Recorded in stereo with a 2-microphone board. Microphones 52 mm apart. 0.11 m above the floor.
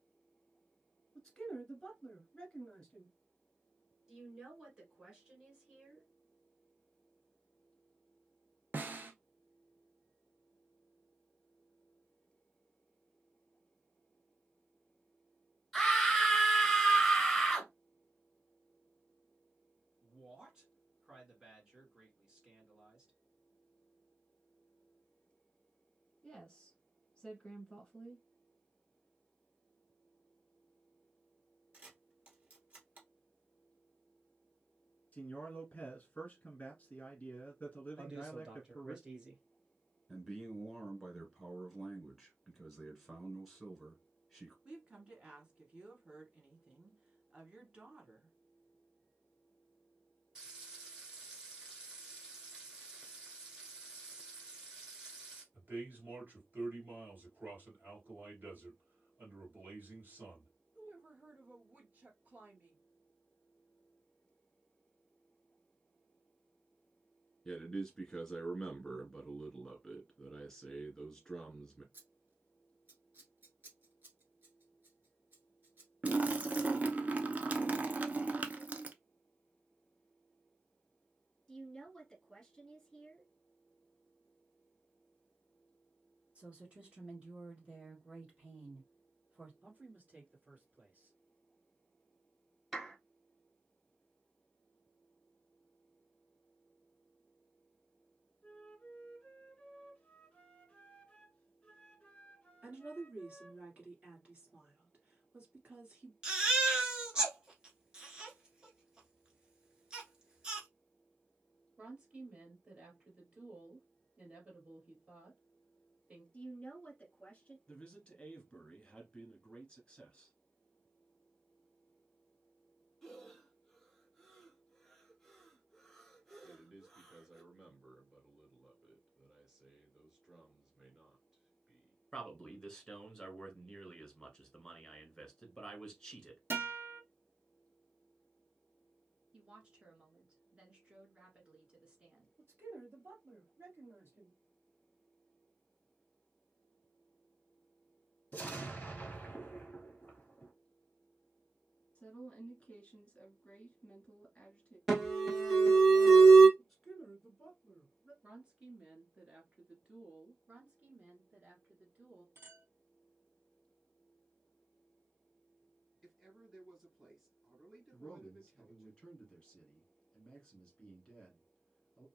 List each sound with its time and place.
1.1 s a man speaking: 15° left (ahead or behind), 1.4 m
4.1 s a woman speaking: 15° right (ahead or behind), 1.9 m
8.7 s a snare drum: 40° right (ahead or behind), 0.8 m
15.7 s a scream: centre (ahead or behind), 1.3 m
20.0 s a man speaking: 15° right (ahead or behind), 1.6 m
26.2 s a woman speaking: 15° left (ahead or behind), 1.4 m
31.7 s a camera shutter: 35° right (ahead or behind), 1.8 m
35.1 s a man speaking: 25° left (ahead or behind), 1.2 m
38.0 s a man speaking: 15° right (ahead or behind), 1.5 m
40.1 s a man speaking: 5° right (ahead or behind), 1.2 m
44.6 s a woman speaking: 20° right (ahead or behind), 1.1 m
50.4 s frying: 15° right (ahead or behind), 1.7 m
55.5 s a man speaking: 40° right (ahead or behind), 2 m
60.8 s a woman speaking: 30° right (ahead or behind), 1.5 m
67.5 s a man speaking: 10° left (ahead or behind), 1.5 m
71.9 s scissors: 40° right (ahead or behind), 1.2 m
76.0 s a splash: 30° right (ahead or behind), 0.5 m
81.5 s a woman speaking: 5° left (ahead or behind), 1.4 m
86.3 s a woman speaking: 25° right (ahead or behind), 1.5 m
89.6 s a man speaking: 30° right (ahead or behind), 2.5 m
92.7 s a clap: 5° right (ahead or behind), 1.8 m
98.4 s a flute: 20° left (ahead or behind), 1.3 m
102.6 s a woman speaking: 30° right (ahead or behind), 1.6 m
106.2 s a baby crying: 15° right (ahead or behind), 1.1 m
111.8 s a woman speaking: 25° right (ahead or behind), 1.8 m
116.3 s a woman speaking: 25° left (ahead or behind), 1.4 m
117.7 s a man speaking: 20° left (ahead or behind), 1.2 m
123.0 s breathing: 5° left (ahead or behind), 0.8 m
126.4 s a man speaking: 10° right (ahead or behind), 1.6 m
132.1 s a man speaking: 10° left (ahead or behind), 1.1 m
136.5 s a guitar: 50° right (ahead or behind), 1.2 m
139.3 s a woman speaking: 20° right (ahead or behind), 1.3 m
142.4 s a man speaking: 50° right (ahead or behind), 1.8 m
148.3 s an explosion: 30° left (ahead or behind), 1.1 m
151.9 s a woman speaking: 25° left (ahead or behind), 1.1 m
154.9 s an alarm: centre (ahead or behind), 1.1 m
156.6 s a man speaking: 5° left (ahead or behind), 1.1 m
158.2 s a woman speaking: 25° right (ahead or behind), 1.4 m
160.5 s a woman speaking: 30° right (ahead or behind), 1.2 m
162.3 s a clink: 55° right (ahead or behind), 1.9 m
166.0 s a man speaking: 5° right (ahead or behind), 2.0 m
167.9 s a man speaking: 15° left (ahead or behind), 1.7 m